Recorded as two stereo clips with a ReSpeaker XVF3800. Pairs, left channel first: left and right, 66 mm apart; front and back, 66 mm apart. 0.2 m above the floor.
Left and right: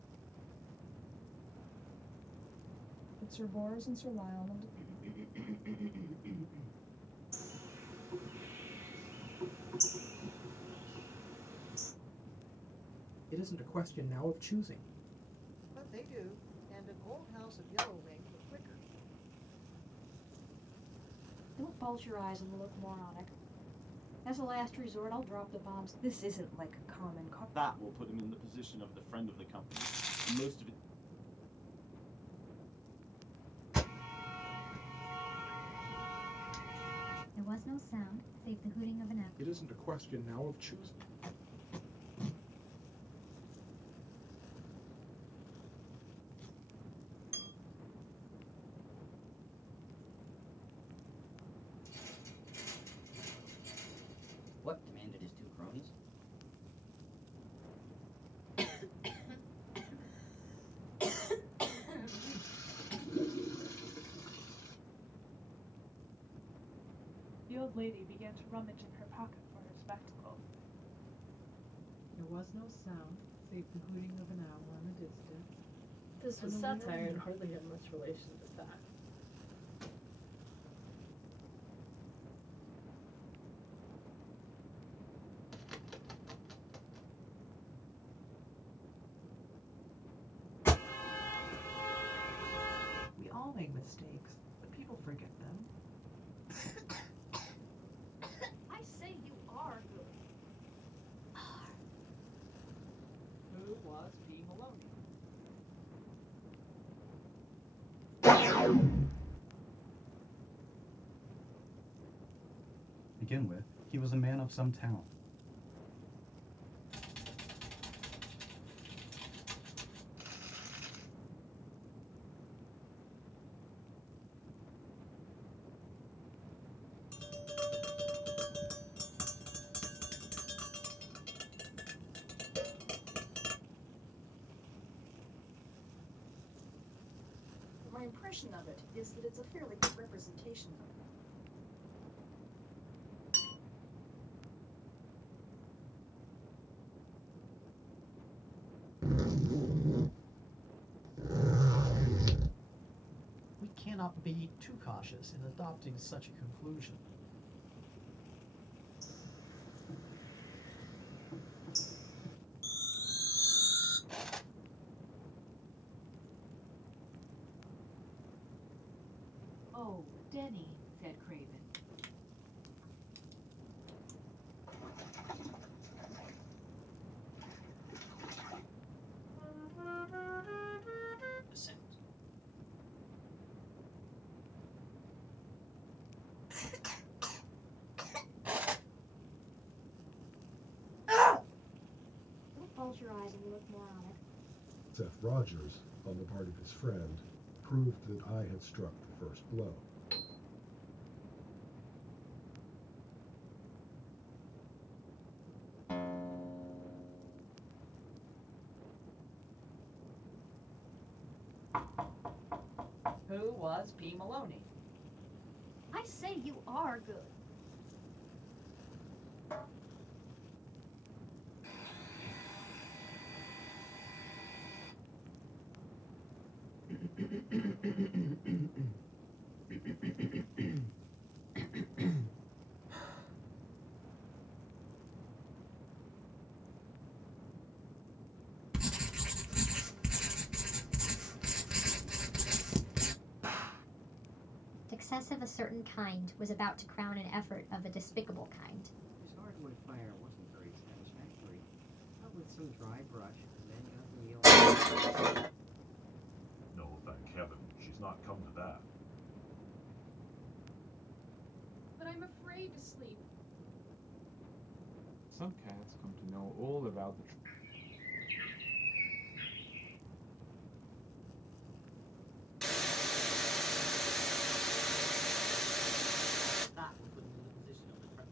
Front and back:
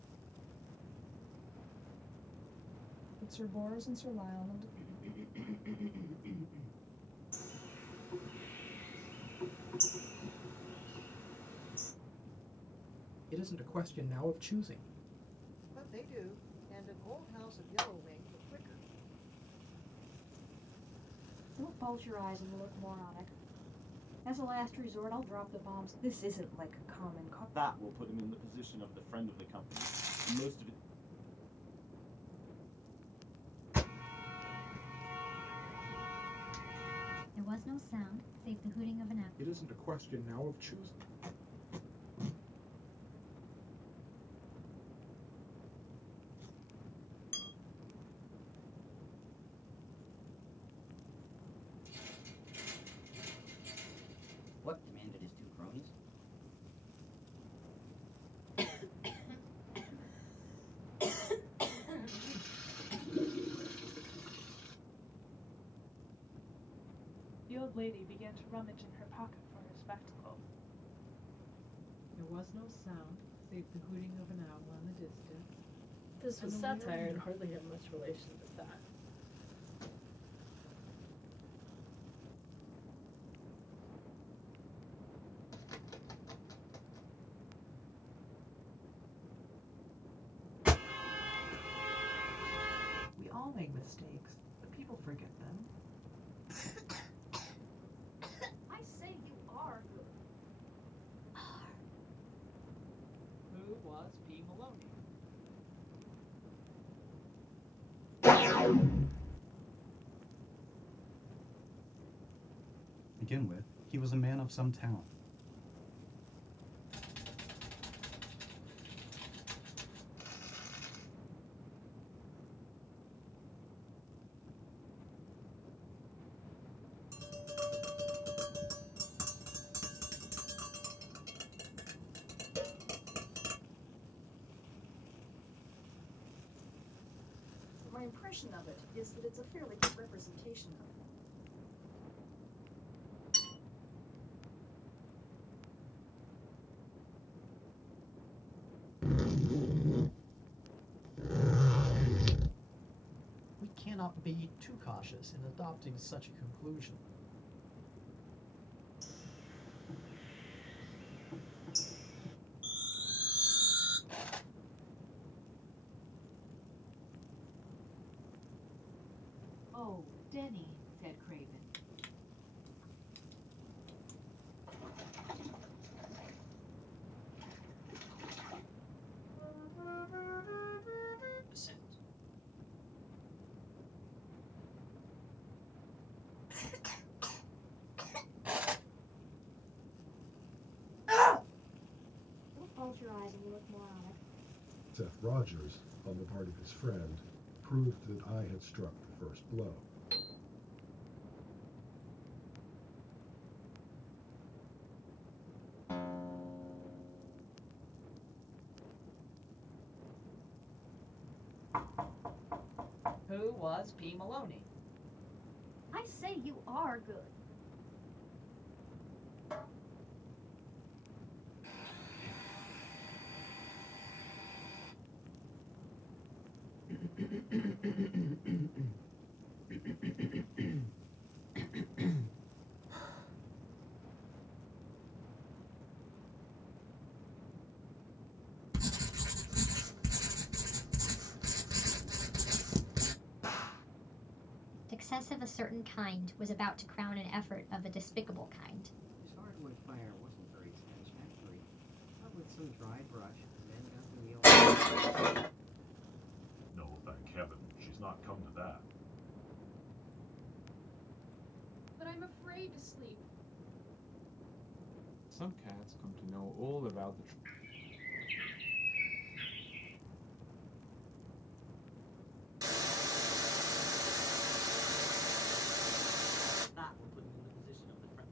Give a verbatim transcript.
With Sir Bors and Sir Lionel. It isn't a question now of choosing. But they do, and an old house of Yellow Wing were quicker. Don't bulge your eyes and look moronic. As a last resort, I'll drop the bombs. This isn't like a common car. That will put him in the position of the friend of the company. Most of it. There was no sound, save the hooting of an echo. It isn't a question now of choosing. What demanded his two cronies? The old lady began to rummage in her pocket for her spectacles. There was no sound, save the hooting of an owl in the distance. This was satire and hardly had much relation to fact. We all make mistakes, but people forget them. I say you are good. Are. Who was P. Maloney? Begin with, he was a man of some town. My impression of it is that it's a fairly good representation of We cannot be too cautious in adopting such a conclusion. Oh, Denny, said Craven. Descent. Don't bulge your eyes and look moronic. Seth Rogers, on the part of his friend, proved that I had struck the first blow. Who was P. Maloney? I say you are good. Success of a certain kind was about to crown an effort of a despicable kind. His hardwood fire wasn't very satisfactory, but with some dry brush, the men got the meal. No, thank heaven, she's not come to that. But I'm afraid to sleep. Some cats come to know all about the... Tr That will put him in the position of the...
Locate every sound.
3.2 s a woman speaking: 115° left, 1.1 m
4.8 s a cough: 135° right, 1.9 m
7.3 s a bird: 50° right, 1.2 m
13.3 s a man speaking: 105° left, 1.8 m
15.8 s a man speaking: 25° left, 1.1 m
17.8 s a clap: 110° right, 1.1 m
21.6 s a woman speaking: 170° left, 1.4 m
26.0 s a woman speaking: 145° right, 1.1 m
27.6 s a man speaking: 160° right, 1.2 m
29.7 s crumpling: 165° left, 0.8 m
33.7 s an alarm: 165° right, 2.5 m
37.4 s a woman speaking: 110° left, 1.2 m
39.4 s a man speaking: 155° right, 1.4 m
41.0 s tape being pulled: 145° left, 0.9 m
47.3 s a bell: 45° right, 0.6 m
51.9 s a rattle: 130° left, 1.6 m
54.6 s a man speaking: 30° left, 1.2 m
58.6 s a cough: 35° left, 1.9 m
62.1 s a toilet flushing: 70° left, 1.5 m
67.5 s a woman speaking: 55° right, 1.2 m
72.2 s a woman speaking: 110° left, 1.7 m
76.2 s a woman speaking: 95° left, 1.9 m
79.8 s a pop: straight ahead, 1.1 m
85.5 s a bird: straight ahead, 1.1 m
90.7 s an alarm: 120° left, 2.0 m
93.2 s a woman speaking: 120° left, 2.5 m
96.5 s a cough: 100° left, 1.1 m
98.7 s a woman speaking: 170° left, 1.7 m
101.3 s whispering: 30° left, 1.1 m
103.5 s a man speaking: 110° left, 1.5 m
108.2 s a whoosh: 45° left, 1.0 m
113.2 s a man speaking: 70° left, 1.1 m
116.9 s typing on a keyboard: 30° left, 1.4 m
120.2 s crumpling: 45° right, 1.1 m
127.1 s tapping: 160° left, 1.5 m
132.6 s a cowbell: 125° right, 0.7 m
137.8 s a woman speaking: 30° right, 1.9 m
139.8 s breaking glass: 75° right, 1.0 m
143.3 s a bell: 70° left, 1.8 m
149.0 s a zipper: 80° right, 0.9 m
153.6 s a man speaking: 45° left, 1.0 m
159.0 s a bird: 95° left, 1.0 m
162.6 s a chime: 120° left, 0.9 m
164.1 s cutlery clinking: 15° left, 0.6 m
169.7 s a woman speaking: 140° right, 1.8 m
171.7 s crushing: 55° right, 0.7 m
174.7 s a splash: 125° left, 1.5 m
179.4 s a flute: straight ahead, 0.6 m
181.5 s a man speaking: 50° left, 1.6 m
186.5 s a cough: 25° right, 1.5 m
188.4 s cutlery clinking: 135° right, 0.8 m
191.1 s a shout: 130° right, 1.0 m
192.6 s a woman speaking: 160° right, 1.6 m
194.9 s a man speaking: 125° left, 2.5 m
200.1 s a piano: 145° left, 1.5 m
205.9 s a guitar: 35° left, 2 m
211.7 s knocking: 160° right, 1.0 m
213.3 s a man speaking: 65° right, 1.6 m
215.9 s a woman speaking: 170° right, 1.1 m
219.5 s a cupboard door: 110° left, 2.0 m
221.6 s a blender: 45° left, 2 m
226.9 s a cough: 50° left, 1.8 m
232.9 s breathing: 155° right, 1.6 m
238.7 s writing: 170° right, 0.7 m
243.4 s a gunshot: 40° right, 0.6 m
244.9 s a woman speaking: 70° left, 1.3 m
249.2 s a man speaking: 130° right, 1.8 m
254.4 s breaking glass: 55° right, 1.1 m
256.7 s a man speaking: 120° left, 2 m
262.0 s a woman speaking: 130° right, 1.5 m
265.3 s a man speaking: 105° right, 1.5 m
267.4 s a bird: 80° left, 1.6 m
272.6 s a hiss: 170° left, 1.1 m
276.8 s a man speaking: 50° right, 2 m